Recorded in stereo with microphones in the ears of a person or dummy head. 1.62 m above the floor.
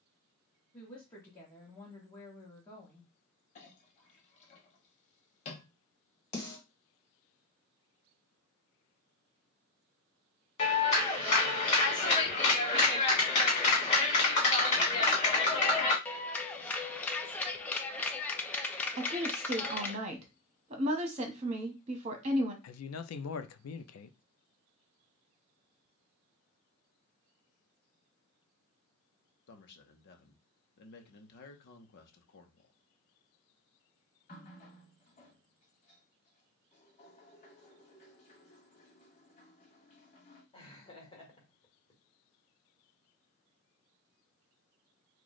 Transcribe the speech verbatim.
We whispered together and wondered where we were going. I could have stayed all night, but Mother sent for me before anyone. Have you nothing more to communicate? Somerset and Devon, then make an entire conquest of Cornwall.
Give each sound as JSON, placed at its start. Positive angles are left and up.
{"t": 0.7, "sound": "a woman speaking", "side_deg": 25, "distance_m": 1.2}
{"t": 3.5, "sound": "a clink", "side_deg": 40, "distance_m": 1.2}
{"t": 6.3, "sound": "a snare drum", "side_deg": 35, "distance_m": 1.7}
{"t": 10.6, "sound": "a clap", "side_deg": 40, "distance_m": 1.7}
{"t": 16.1, "sound": "a clap", "side_deg": 10, "distance_m": 0.6}
{"t": 19.0, "sound": "a woman speaking", "side_deg": -40, "distance_m": 1.1}
{"t": 22.6, "sound": "a man speaking", "side_deg": 75, "distance_m": 0.5}
{"t": 29.5, "sound": "a man speaking", "side_deg": 55, "distance_m": 0.9}
{"t": 34.3, "sound": "a running tap", "side_deg": 40, "distance_m": 1.8}
{"t": 40.5, "sound": "laughter", "side_deg": 30, "distance_m": 1.4}